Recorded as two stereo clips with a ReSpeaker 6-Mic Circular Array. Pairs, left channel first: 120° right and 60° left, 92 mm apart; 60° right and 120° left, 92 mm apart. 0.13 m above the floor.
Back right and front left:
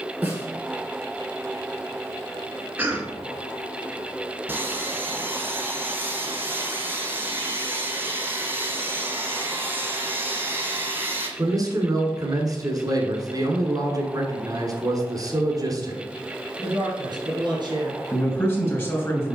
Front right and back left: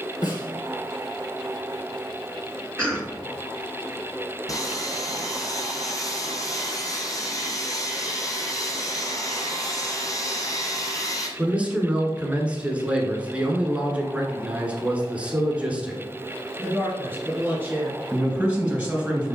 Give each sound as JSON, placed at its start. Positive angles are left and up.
{"t": 0.2, "sound": "a snare drum", "azimuth_deg": -10, "distance_m": 2.5}
{"t": 2.8, "sound": "a cough", "azimuth_deg": 10, "distance_m": 1.8}
{"t": 4.5, "sound": "sawing", "azimuth_deg": -5, "distance_m": 1.1}
{"t": 11.4, "sound": "a man speaking", "azimuth_deg": 50, "distance_m": 1.5}
{"t": 16.6, "sound": "a man speaking", "azimuth_deg": 60, "distance_m": 2.5}
{"t": 18.1, "sound": "a man speaking", "azimuth_deg": -170, "distance_m": 2.0}